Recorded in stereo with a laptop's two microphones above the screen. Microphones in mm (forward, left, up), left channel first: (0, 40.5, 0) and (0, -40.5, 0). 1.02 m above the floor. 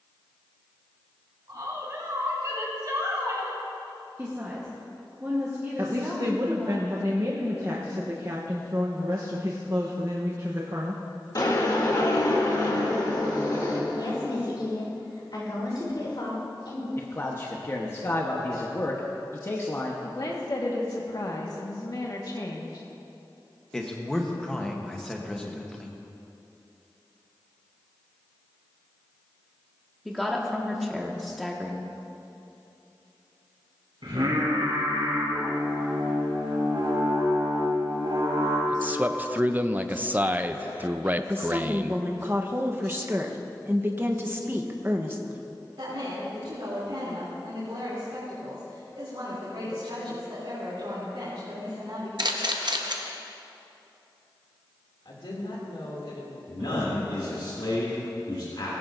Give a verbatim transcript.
At least they would have been had they made an attack, said the captain, throwing the rest of his clothes within reach of the colonel. Yes, Mister Keegan. I'm going to Twit Farm and... If clouds should appear in the sky while he's at work, he takes line... He glanced at it in surprise, and his manner changed. It's worth trying, I said resolutely. She got up from her chair, staggering. It swept through them like a scythe through ripe the grain. The second woman caught hold of her skirt and began to speak earnestly. That man with the two-dollar penknife and the glaring spectacles is one of the greatest judges that ever adorned the bench of Missinaba. I did not know that it... None is a slave whose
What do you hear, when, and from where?
1.5 s a woman speaking: 45° right (ahead or behind), 2.0 m
4.2 s a woman speaking: 30° right (ahead or behind), 1.2 m
5.8 s a woman speaking: 45° right (ahead or behind), 0.8 m
11.3 s a whoosh: 50° left (ahead or behind), 1.9 m
13.9 s a woman speaking: 70° left (ahead or behind), 4 m
17.0 s a man speaking: 30° left (ahead or behind), 1.1 m
20.0 s a woman speaking: 50° left (ahead or behind), 1.6 m
23.7 s a man speaking: 5° left (ahead or behind), 1.0 m
30.1 s a woman speaking: centre (ahead or behind), 1.7 m
34.0 s singing: 80° right, 3.5 m
38.7 s a man speaking: 20° right (ahead or behind), 0.5 m
41.2 s a woman speaking: 25° right (ahead or behind), 1.0 m
45.8 s a woman speaking: 80° right, 3 m
52.2 s a camera shutter: 60° right (ahead or behind), 0.7 m
55.0 s a woman speaking: 85° left, 2.5 m
56.5 s a man speaking: 70° left (ahead or behind), 3 m